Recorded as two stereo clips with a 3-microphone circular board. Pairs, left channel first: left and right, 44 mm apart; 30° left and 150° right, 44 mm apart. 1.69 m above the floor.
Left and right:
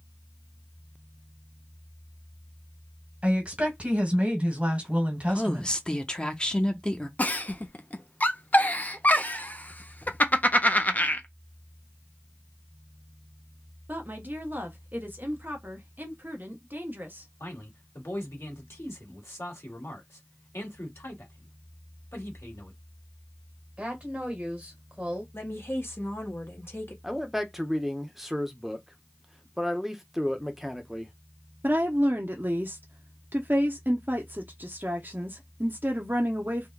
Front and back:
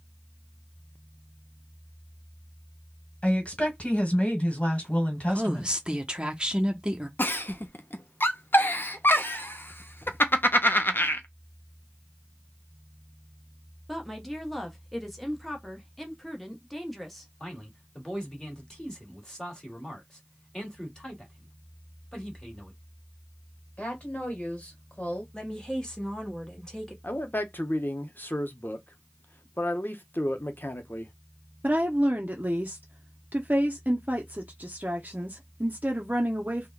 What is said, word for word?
I expect he has made his last will and testament. Post the attraction of the earth. But, my dear love, it is improper, imprudent, dangerous. Finally, the boys began to tease him with saucy remarks, and threw type at him. But he paid no attention. At no use, Cole. Let me hasten onward and take it. I went back to reading Sir's book, but I leafed through it mechanically. But I have learned, at least, to face and fight such distractions instead of running away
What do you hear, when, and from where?
3.2 s a woman speaking: 30° right, 1.5 m
5.3 s a woman speaking: 150° left, 0.8 m
7.2 s a giggle: 50° left, 0.5 m
13.9 s a woman speaking: 55° right, 0.9 m
17.4 s a man speaking: 105° left, 1.7 m
23.8 s a woman speaking: 30° right, 1.3 m
25.3 s a woman speaking: 100° left, 1.1 m
27.0 s a man speaking: 5° right, 0.7 m
31.6 s a woman speaking: 115° right, 0.6 m